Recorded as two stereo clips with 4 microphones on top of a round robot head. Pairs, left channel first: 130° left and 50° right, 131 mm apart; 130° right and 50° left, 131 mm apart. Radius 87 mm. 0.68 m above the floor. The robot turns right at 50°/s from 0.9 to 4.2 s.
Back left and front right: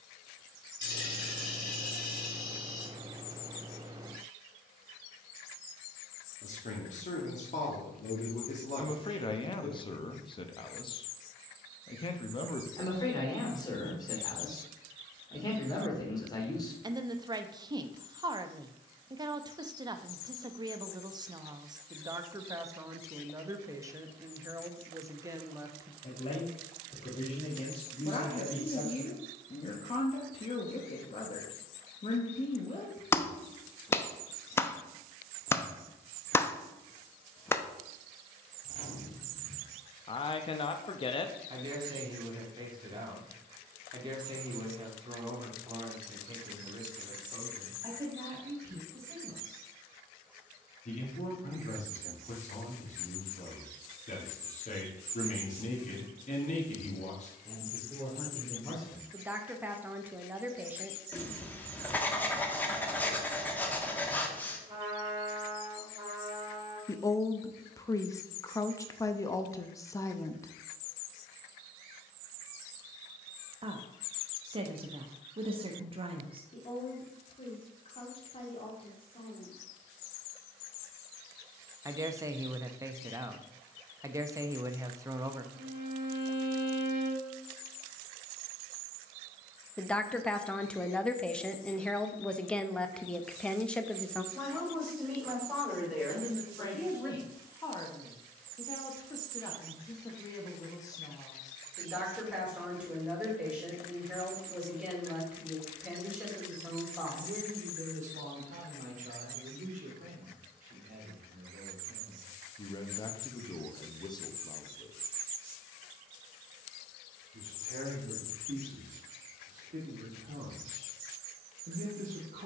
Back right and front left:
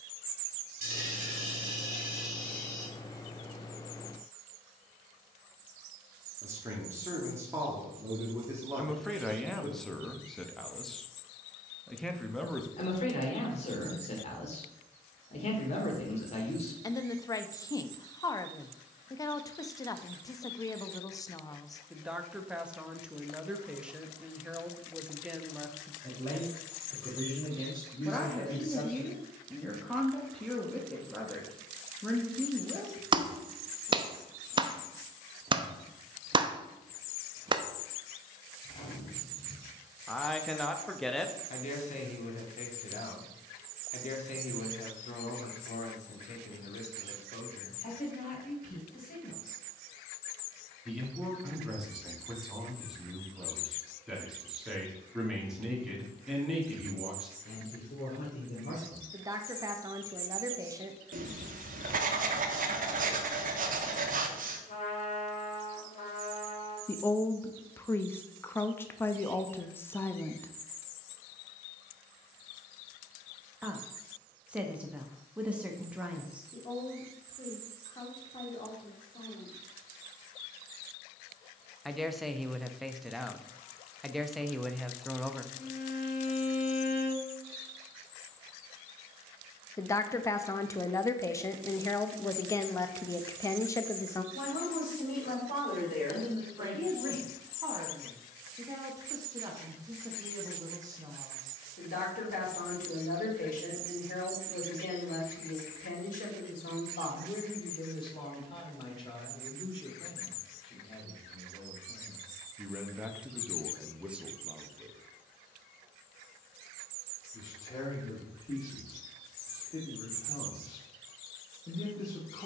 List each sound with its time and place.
0.8 s a dropped coin: 70° left, 3 m; by 2.9 s 170° left, 3 m
6.4 s a man speaking: 120° left, 1.2 m
8.8 s a man speaking: 145° left, 0.8 m
12.8 s a man speaking: 170° right, 1.8 m
16.8 s a woman speaking: 85° right, 0.6 m
21.9 s a woman speaking: 25° right, 0.7 m
26.0 s a man speaking: 170° left, 1.5 m
28.1 s a woman speaking: 145° left, 0.9 m
33.1 s a clap: 70° left, 0.6 m
38.6 s a gunshot: 170° left, 1.4 m
40.1 s a man speaking: 145° left, 0.5 m
41.5 s a man speaking: 105° right, 1.5 m
47.8 s a woman speaking: 115° right, 3 m
50.9 s a man speaking: 135° left, 1.9 m
57.4 s a man speaking: 140° right, 1.7 m
59.1 s a woman speaking: 15° left, 0.9 m
61.1 s writing: 55° left, 0.8 m
64.7 s a trumpet: 105° right, 1.8 m
66.9 s a woman speaking: 170° left, 0.6 m
73.6 s a woman speaking: 25° right, 0.8 m
76.5 s a woman speaking: 175° left, 1.6 m
81.8 s a man speaking: 40° right, 0.6 m
85.5 s a violin: 130° right, 3 m
89.8 s a woman speaking: 155° right, 0.6 m
94.3 s a woman speaking: 135° right, 3 m
96.1 s a woman speaking: 90° left, 1.0 m
101.8 s a woman speaking: 130° right, 3 m
107.1 s a man speaking: 75° right, 2.0 m
112.6 s a man speaking: 125° left, 0.8 m
117.3 s a man speaking: 70° right, 1.4 m